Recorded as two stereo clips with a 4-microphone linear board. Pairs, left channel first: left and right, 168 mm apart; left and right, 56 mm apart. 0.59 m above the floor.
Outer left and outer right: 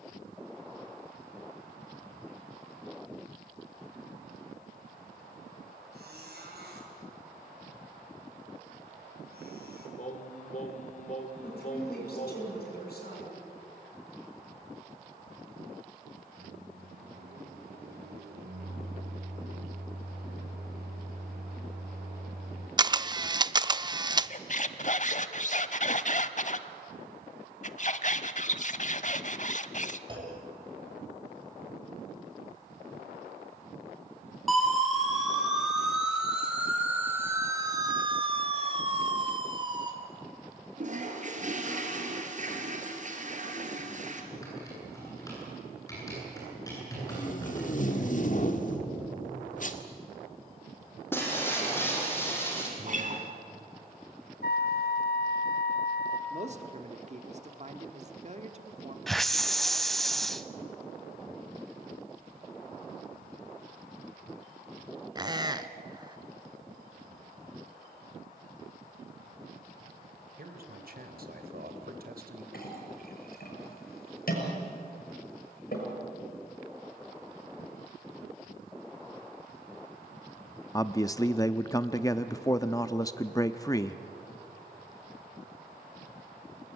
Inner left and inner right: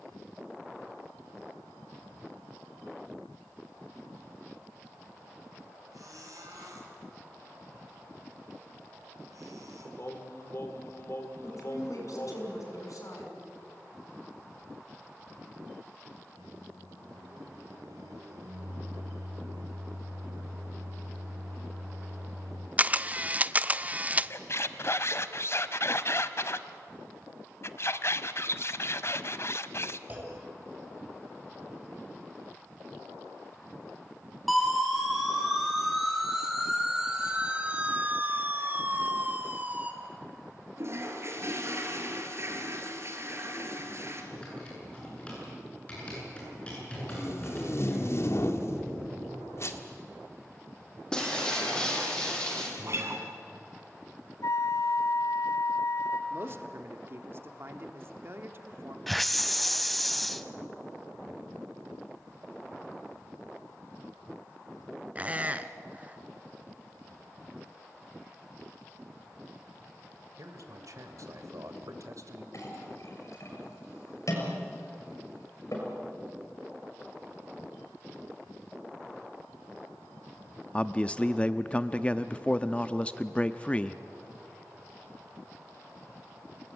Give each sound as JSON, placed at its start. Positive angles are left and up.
{"t": 5.9, "sound": "a squeak", "side_deg": -75, "distance_m": 4.5}
{"t": 10.0, "sound": "singing", "side_deg": 45, "distance_m": 2.0}
{"t": 11.4, "sound": "a woman speaking", "side_deg": 70, "distance_m": 6.5}
{"t": 16.4, "sound": "a microwave", "side_deg": -85, "distance_m": 4.0}
{"t": 22.8, "sound": "a camera shutter", "side_deg": -25, "distance_m": 0.5}
{"t": 24.3, "sound": "a squeak", "side_deg": 50, "distance_m": 0.8}
{"t": 30.1, "sound": "a clunk", "side_deg": -30, "distance_m": 7.0}
{"t": 34.5, "sound": "a siren", "side_deg": 0, "distance_m": 6.0}
{"t": 40.8, "sound": "a toilet flushing", "side_deg": -50, "distance_m": 3.0}
{"t": 44.3, "sound": "typing on a keyboard", "side_deg": 20, "distance_m": 10.0}
{"t": 47.1, "sound": "tape being pulled", "side_deg": 50, "distance_m": 1.8}
{"t": 51.1, "sound": "breaking glass", "side_deg": 15, "distance_m": 4.5}
{"t": 52.8, "sound": "a guitar", "side_deg": -50, "distance_m": 3.0}
{"t": 54.4, "sound": "a flute", "side_deg": 70, "distance_m": 1.8}
{"t": 56.3, "sound": "a man speaking", "side_deg": -45, "distance_m": 1.4}
{"t": 59.1, "sound": "a hiss", "side_deg": 0, "distance_m": 0.6}
{"t": 65.2, "sound": "a squeak", "side_deg": -25, "distance_m": 1.0}
{"t": 70.4, "sound": "a man speaking", "side_deg": -65, "distance_m": 2.5}
{"t": 72.5, "sound": "a clink", "side_deg": 60, "distance_m": 6.5}
{"t": 80.7, "sound": "a man speaking", "side_deg": 20, "distance_m": 0.5}